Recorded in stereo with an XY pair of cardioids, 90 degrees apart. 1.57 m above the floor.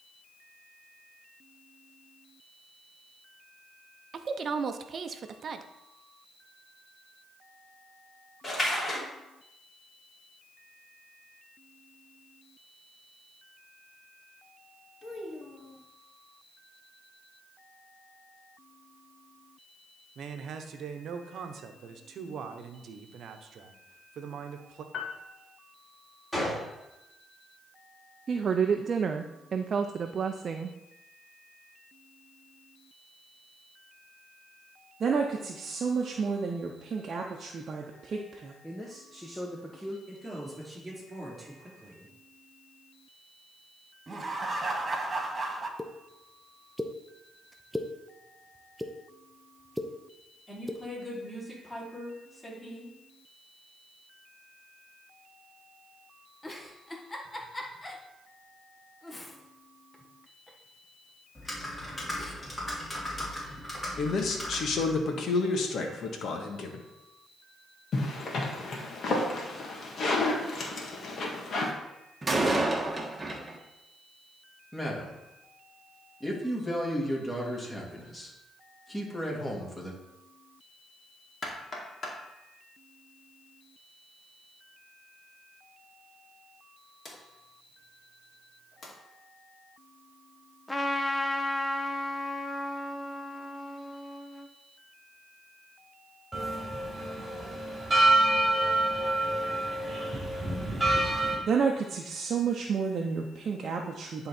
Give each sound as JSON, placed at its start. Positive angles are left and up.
{"t": 4.1, "sound": "a woman speaking", "azimuth_deg": -50, "distance_m": 0.7}
{"t": 8.4, "sound": "a splash", "azimuth_deg": 30, "distance_m": 3.0}
{"t": 15.0, "sound": "a child speaking", "azimuth_deg": 40, "distance_m": 1.8}
{"t": 20.1, "sound": "a man speaking", "azimuth_deg": -70, "distance_m": 0.9}
{"t": 24.9, "sound": "a piano", "azimuth_deg": 70, "distance_m": 1.2}
{"t": 26.3, "sound": "a gunshot", "azimuth_deg": 10, "distance_m": 3.5}
{"t": 28.3, "sound": "a woman speaking", "azimuth_deg": -50, "distance_m": 0.5}
{"t": 35.0, "sound": "a woman speaking", "azimuth_deg": -50, "distance_m": 0.8}
{"t": 38.6, "sound": "a man speaking", "azimuth_deg": 10, "distance_m": 1.1}
{"t": 40.1, "sound": "a man speaking", "azimuth_deg": -20, "distance_m": 3.5}
{"t": 44.1, "sound": "laughter", "azimuth_deg": -30, "distance_m": 2.0}
{"t": 45.8, "sound": "a pop", "azimuth_deg": -5, "distance_m": 0.8}
{"t": 50.5, "sound": "a woman speaking", "azimuth_deg": 5, "distance_m": 4.0}
{"t": 56.4, "sound": "a giggle", "azimuth_deg": 25, "distance_m": 1.3}
{"t": 61.4, "sound": "typing on a keyboard", "azimuth_deg": 20, "distance_m": 3.0}
{"t": 64.0, "sound": "a man speaking", "azimuth_deg": 65, "distance_m": 1.5}
{"t": 67.9, "sound": "a zipper", "azimuth_deg": 55, "distance_m": 1.7}
{"t": 72.2, "sound": "a door slam", "azimuth_deg": -20, "distance_m": 1.3}
{"t": 74.7, "sound": "a man speaking", "azimuth_deg": 10, "distance_m": 2.5}
{"t": 81.4, "sound": "knocking", "azimuth_deg": 45, "distance_m": 2.5}
{"t": 87.0, "sound": "a drawer", "azimuth_deg": 40, "distance_m": 2.5}
{"t": 90.7, "sound": "a trumpet", "azimuth_deg": 15, "distance_m": 0.8}
{"t": 96.3, "sound": "a bell", "azimuth_deg": -10, "distance_m": 3.5}
{"t": 101.5, "sound": "a woman speaking", "azimuth_deg": -55, "distance_m": 0.7}